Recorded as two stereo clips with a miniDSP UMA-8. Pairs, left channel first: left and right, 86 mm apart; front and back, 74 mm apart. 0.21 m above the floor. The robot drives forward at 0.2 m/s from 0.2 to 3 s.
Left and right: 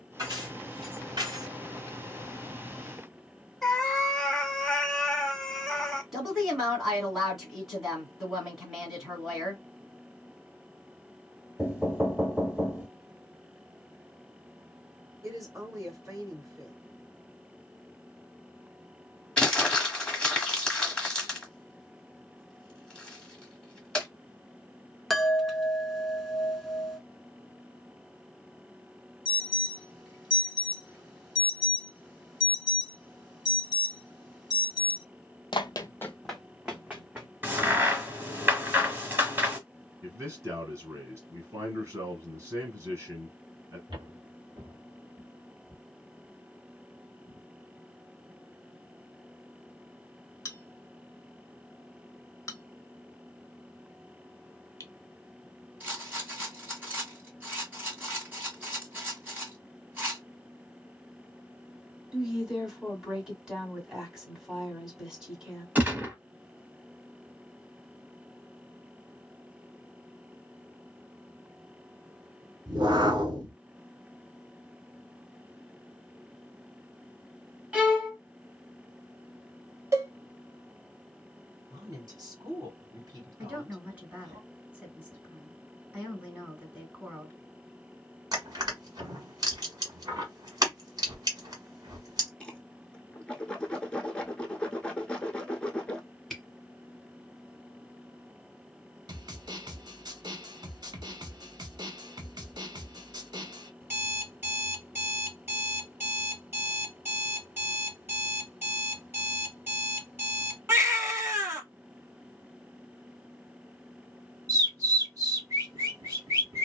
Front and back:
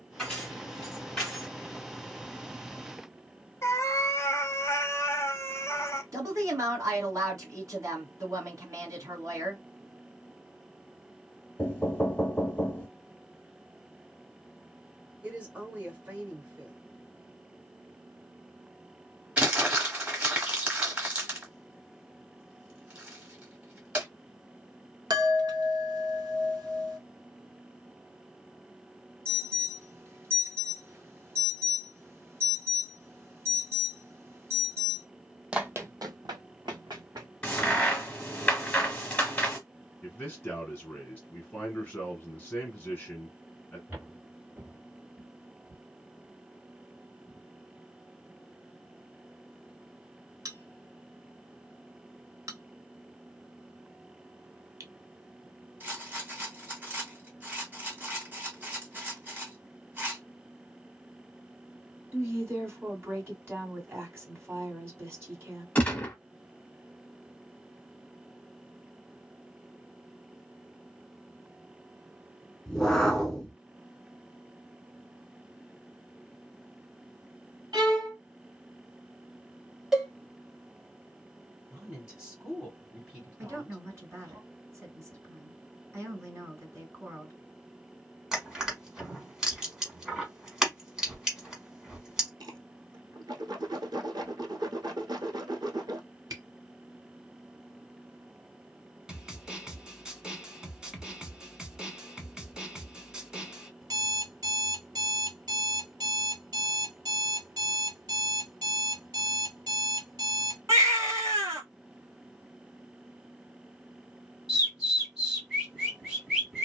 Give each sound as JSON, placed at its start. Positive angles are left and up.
{"t": 0.2, "sound": "keys jangling", "azimuth_deg": -75, "distance_m": 1.6}
{"t": 3.6, "sound": "a cat meowing", "azimuth_deg": 10, "distance_m": 0.6}
{"t": 6.1, "sound": "a woman speaking", "azimuth_deg": -175, "distance_m": 1.7}
{"t": 11.6, "sound": "knocking", "azimuth_deg": -35, "distance_m": 0.9}
{"t": 15.2, "sound": "a woman speaking", "azimuth_deg": -110, "distance_m": 1.5}
{"t": 19.4, "sound": "crumpling", "azimuth_deg": 150, "distance_m": 1.3}
{"t": 25.1, "sound": "a chime", "azimuth_deg": 180, "distance_m": 0.7}
{"t": 29.2, "sound": "an alarm", "azimuth_deg": -160, "distance_m": 1.5}
{"t": 35.5, "sound": "running footsteps", "azimuth_deg": 105, "distance_m": 0.5}
{"t": 37.4, "sound": "a crack", "azimuth_deg": -55, "distance_m": 1.0}
{"t": 40.0, "sound": "a man speaking", "azimuth_deg": -65, "distance_m": 1.2}
{"t": 43.9, "sound": "footsteps", "azimuth_deg": -115, "distance_m": 1.3}
{"t": 50.5, "sound": "a bell", "azimuth_deg": 140, "distance_m": 0.7}
{"t": 55.8, "sound": "a rattle", "azimuth_deg": -145, "distance_m": 1.8}
{"t": 62.1, "sound": "a woman speaking", "azimuth_deg": -165, "distance_m": 1.7}
{"t": 65.8, "sound": "a gunshot", "azimuth_deg": -45, "distance_m": 0.9}
{"t": 72.7, "sound": "a whoosh", "azimuth_deg": -85, "distance_m": 0.7}
{"t": 77.7, "sound": "a violin", "azimuth_deg": -160, "distance_m": 1.5}
{"t": 79.9, "sound": "a cowbell", "azimuth_deg": -100, "distance_m": 0.7}
{"t": 81.7, "sound": "a woman speaking", "azimuth_deg": -105, "distance_m": 1.8}
{"t": 83.4, "sound": "a woman speaking", "azimuth_deg": -160, "distance_m": 2.0}
{"t": 88.3, "sound": "crushing", "azimuth_deg": -100, "distance_m": 1.1}
{"t": 92.4, "sound": "a whoosh", "azimuth_deg": 170, "distance_m": 0.7}
{"t": 96.3, "sound": "a camera shutter", "azimuth_deg": 175, "distance_m": 1.3}
{"t": 99.1, "sound": "a snare drum", "azimuth_deg": -105, "distance_m": 0.8}
{"t": 103.8, "sound": "an alarm clock", "azimuth_deg": -150, "distance_m": 1.8}
{"t": 110.7, "sound": "a baby crying", "azimuth_deg": -145, "distance_m": 1.4}
{"t": 114.5, "sound": "a bird", "azimuth_deg": -100, "distance_m": 1.3}